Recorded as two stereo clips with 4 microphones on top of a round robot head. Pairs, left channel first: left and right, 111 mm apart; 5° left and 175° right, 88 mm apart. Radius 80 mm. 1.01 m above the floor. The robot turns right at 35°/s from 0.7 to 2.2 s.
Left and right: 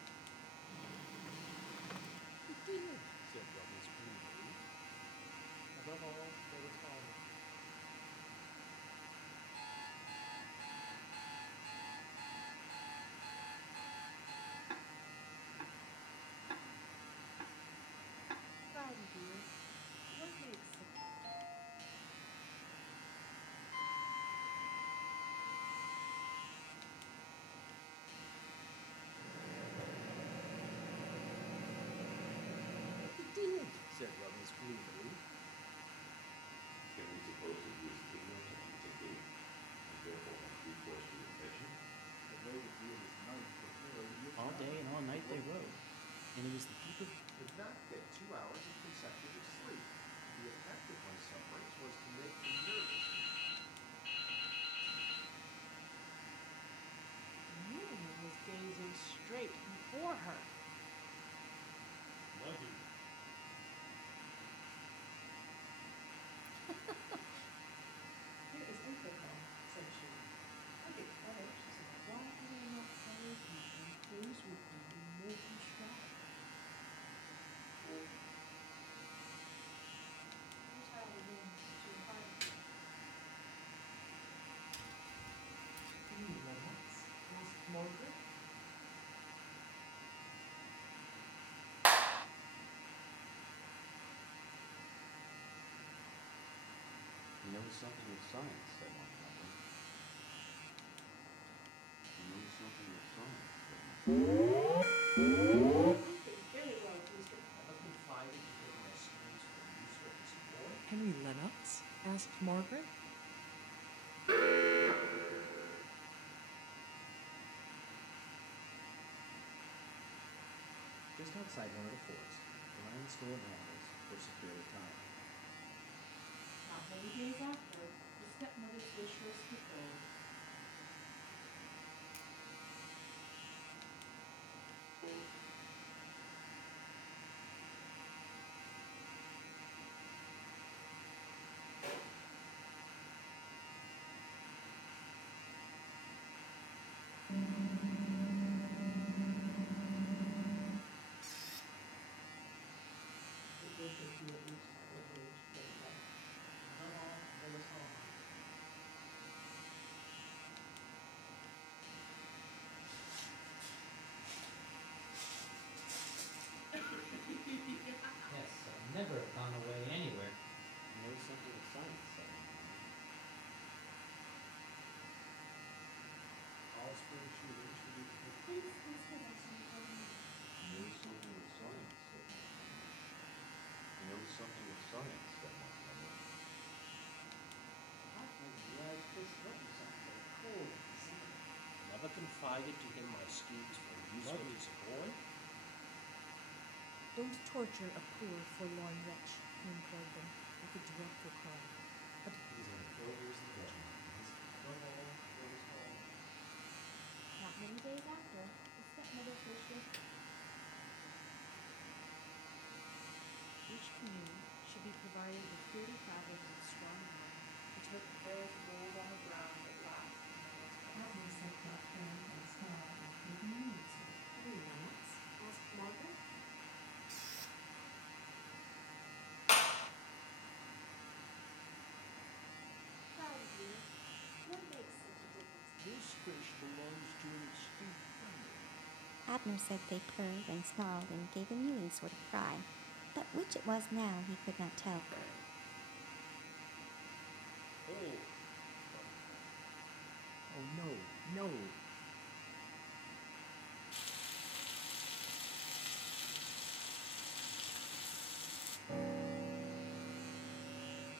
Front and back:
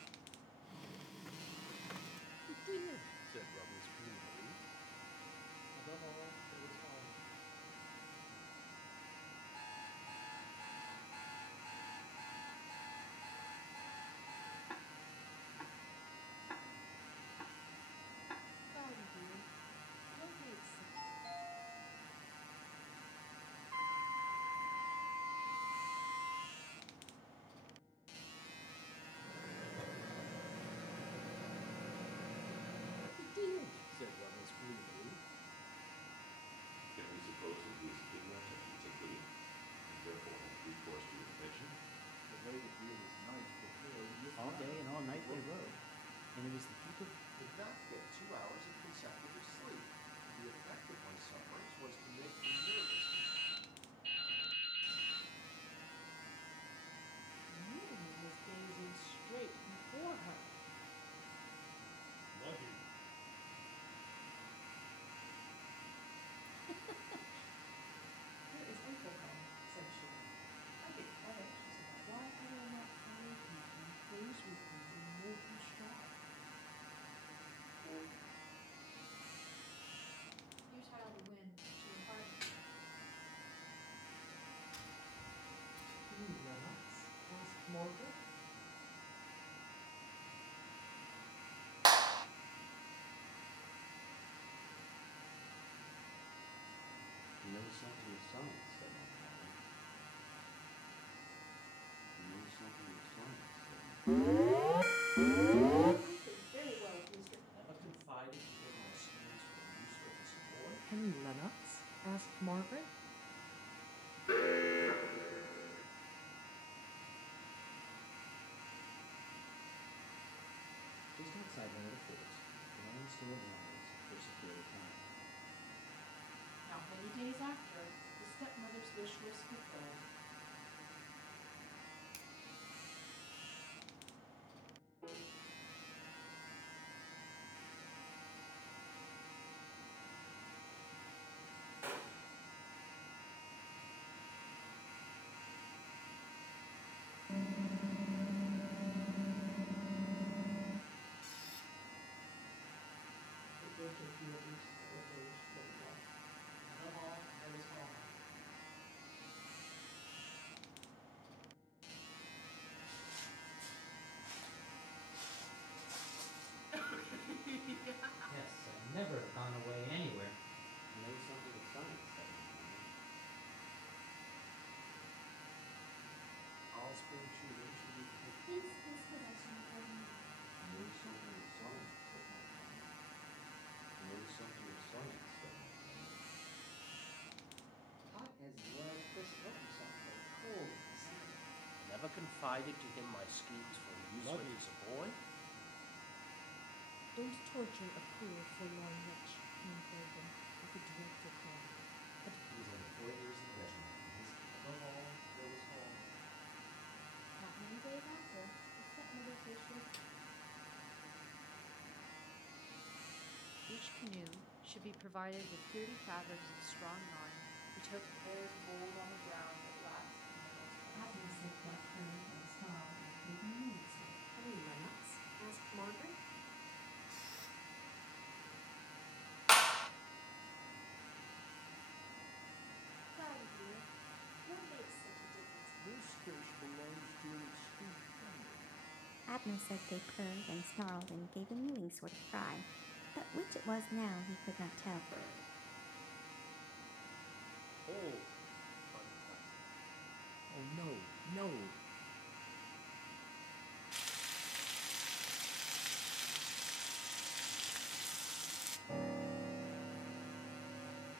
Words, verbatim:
"The deer," said Ruggles gloomily. Above all, there was Holly. Cloudy, dear, what makes sense? Said Ruggles gloomily. Can we suppose that he is ignorant of antiquity, and therefore has recourse to invention? The way the deal is night before all day and all night they rode, and it was the people who did not get two hours of consecutive sleep. The effect of my sufferings was to make me nervous. Miriam was gazing straight before her. Lucky. Where is Uncle home? Said she. I get quite anxious about why I will not follow people close with me and make you strive. Here's how the wind to your heart. You relax. Asked Margaret. He knows something of science, said my father. He knows something of science, said my father. Very well, Mister. I must confide in you in my schemes for the use of this boy. Henry Lennox? Asked Margaret. Just outside one of the forts, the lion store of animals for security time. Not many days after, the stepmother's wish was fulfilled. Yes, I've never gone away anywhere. I know something of science, said my mother. All spring shootings will be complete. This possession of me. I know something of science, said my mother. I know something of science, said my mother. I think like this looking something cool. Never confided to him my schemes for use when he was a boy. Don't torture a poor, forlorn wretch, Moon called them, with a dreadful call. But he was only four years in the regiment, and his above all, there was home. Not many days after, the stepmother's wish was each canoe should be provided with thirty fathoms of strong line, which hope bears bold on the ground at last. Having said that prayer and star and good news, Henry Lennox? Asked Margaret. What makes such a difference? This fish belongs to an extinct family. Abner said they purred and snarled and gave a mewing sort of cry, but which it was now he could not tell. Oh, oh no, no.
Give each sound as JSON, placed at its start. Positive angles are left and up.
{"t": 2.5, "sound": "a man speaking", "azimuth_deg": 80, "distance_m": 0.6}
{"t": 5.8, "sound": "a man speaking", "azimuth_deg": 15, "distance_m": 1.0}
{"t": 9.5, "sound": "an alarm clock", "azimuth_deg": -105, "distance_m": 3.5}
{"t": 14.7, "sound": "ticking", "azimuth_deg": -75, "distance_m": 0.7}
{"t": 18.7, "sound": "a woman speaking", "azimuth_deg": 15, "distance_m": 1.4}
{"t": 20.9, "sound": "a doorbell", "azimuth_deg": -115, "distance_m": 6.0}
{"t": 23.7, "sound": "a trumpet", "azimuth_deg": 120, "distance_m": 1.3}
{"t": 29.1, "sound": "a microwave", "azimuth_deg": -165, "distance_m": 9.5}
{"t": 33.2, "sound": "a man speaking", "azimuth_deg": -35, "distance_m": 1.2}
{"t": 37.0, "sound": "a man speaking", "azimuth_deg": 170, "distance_m": 3.0}
{"t": 42.3, "sound": "a man speaking", "azimuth_deg": 155, "distance_m": 1.9}
{"t": 44.4, "sound": "a man speaking", "azimuth_deg": -90, "distance_m": 0.9}
{"t": 47.2, "sound": "a man speaking", "azimuth_deg": -175, "distance_m": 2.5}
{"t": 52.4, "sound": "dripping", "azimuth_deg": -175, "distance_m": 6.0}
{"t": 57.5, "sound": "a woman speaking", "azimuth_deg": -5, "distance_m": 1.1}
{"t": 62.3, "sound": "a man speaking", "azimuth_deg": -155, "distance_m": 3.0}
{"t": 66.5, "sound": "a giggle", "azimuth_deg": -30, "distance_m": 0.8}
{"t": 68.5, "sound": "a woman speaking", "azimuth_deg": -120, "distance_m": 5.5}
{"t": 72.1, "sound": "a woman speaking", "azimuth_deg": -145, "distance_m": 1.9}
{"t": 77.8, "sound": "a piano", "azimuth_deg": -150, "distance_m": 6.0}
{"t": 80.7, "sound": "a woman speaking", "azimuth_deg": 180, "distance_m": 7.5}
{"t": 82.4, "sound": "a snare drum", "azimuth_deg": -80, "distance_m": 2.5}
{"t": 84.7, "sound": "tapping", "azimuth_deg": -80, "distance_m": 2.5}
{"t": 86.1, "sound": "a woman speaking", "azimuth_deg": -100, "distance_m": 2.5}
{"t": 91.8, "sound": "a clap", "azimuth_deg": -160, "distance_m": 0.6}
{"t": 97.4, "sound": "a man speaking", "azimuth_deg": -40, "distance_m": 1.9}
{"t": 102.2, "sound": "a man speaking", "azimuth_deg": 25, "distance_m": 2.0}
{"t": 104.1, "sound": "an alarm", "azimuth_deg": 100, "distance_m": 2.0}
{"t": 106.0, "sound": "a woman speaking", "azimuth_deg": -115, "distance_m": 2.5}
{"t": 107.5, "sound": "a man speaking", "azimuth_deg": 180, "distance_m": 6.5}
{"t": 110.9, "sound": "a woman speaking", "azimuth_deg": -100, "distance_m": 0.6}
{"t": 114.3, "sound": "an alarm", "azimuth_deg": -45, "distance_m": 1.1}
{"t": 121.2, "sound": "a man speaking", "azimuth_deg": -30, "distance_m": 1.3}
{"t": 126.7, "sound": "a woman speaking", "azimuth_deg": -165, "distance_m": 8.5}
{"t": 132.1, "sound": "a finger snap", "azimuth_deg": 135, "distance_m": 3.0}
{"t": 135.0, "sound": "a piano", "azimuth_deg": -95, "distance_m": 1.9}
{"t": 141.8, "sound": "a gunshot", "azimuth_deg": 120, "distance_m": 0.9}
{"t": 147.3, "sound": "typing on a keyboard", "azimuth_deg": 90, "distance_m": 1.4}
{"t": 151.2, "sound": "a squeak", "azimuth_deg": 5, "distance_m": 2.0}
{"t": 153.6, "sound": "a man speaking", "azimuth_deg": 155, "distance_m": 3.0}
{"t": 156.7, "sound": "a man speaking", "azimuth_deg": -160, "distance_m": 8.0}
{"t": 162.8, "sound": "footsteps", "azimuth_deg": -160, "distance_m": 4.5}
{"t": 166.7, "sound": "laughter", "azimuth_deg": 120, "distance_m": 3.0}
{"t": 168.3, "sound": "a man speaking", "azimuth_deg": -135, "distance_m": 3.0}
{"t": 170.9, "sound": "a man speaking", "azimuth_deg": -100, "distance_m": 2.5}
{"t": 176.7, "sound": "a man speaking", "azimuth_deg": 125, "distance_m": 3.5}
{"t": 178.5, "sound": "a woman speaking", "azimuth_deg": 150, "distance_m": 2.5}
{"t": 180.6, "sound": "a man speaking", "azimuth_deg": -110, "distance_m": 6.0}
{"t": 184.0, "sound": "a man speaking", "azimuth_deg": -10, "distance_m": 1.8}
{"t": 188.1, "sound": "a man speaking", "azimuth_deg": 145, "distance_m": 2.5}
{"t": 191.8, "sound": "a man speaking", "azimuth_deg": 75, "distance_m": 1.4}
{"t": 194.2, "sound": "a man speaking", "azimuth_deg": 160, "distance_m": 0.6}
{"t": 197.2, "sound": "a woman speaking", "azimuth_deg": -30, "distance_m": 0.9}
{"t": 202.5, "sound": "a man speaking", "azimuth_deg": -100, "distance_m": 5.0}
{"t": 204.5, "sound": "a man speaking", "azimuth_deg": 140, "distance_m": 5.0}
{"t": 207.4, "sound": "a woman speaking", "azimuth_deg": -60, "distance_m": 1.3}
{"t": 209.9, "sound": "a snare drum", "azimuth_deg": 10, "distance_m": 0.9}
{"t": 213.7, "sound": "a woman speaking", "azimuth_deg": 105, "distance_m": 0.8}
{"t": 218.1, "sound": "a woman speaking", "azimuth_deg": 180, "distance_m": 7.5}
{"t": 220.9, "sound": "a woman speaking", "azimuth_deg": -135, "distance_m": 7.0}
{"t": 224.3, "sound": "a woman speaking", "azimuth_deg": 120, "distance_m": 2.5}
{"t": 227.1, "sound": "a squeak", "azimuth_deg": -90, "distance_m": 1.2}
{"t": 229.5, "sound": "a clap", "azimuth_deg": 90, "distance_m": 1.2}
{"t": 233.1, "sound": "a woman speaking", "azimuth_deg": 175, "distance_m": 3.5}
{"t": 235.8, "sound": "a man speaking", "azimuth_deg": -110, "distance_m": 1.3}
{"t": 239.3, "sound": "a woman speaking", "azimuth_deg": -60, "distance_m": 0.6}
{"t": 245.1, "sound": "a dropped coin", "azimuth_deg": -115, "distance_m": 3.0}
{"t": 247.9, "sound": "a man speaking", "azimuth_deg": 130, "distance_m": 1.2}
{"t": 250.5, "sound": "a man speaking", "azimuth_deg": -155, "distance_m": 0.7}
{"t": 253.9, "sound": "frying", "azimuth_deg": 100, "distance_m": 0.8}
{"t": 258.9, "sound": "a piano", "azimuth_deg": -105, "distance_m": 6.0}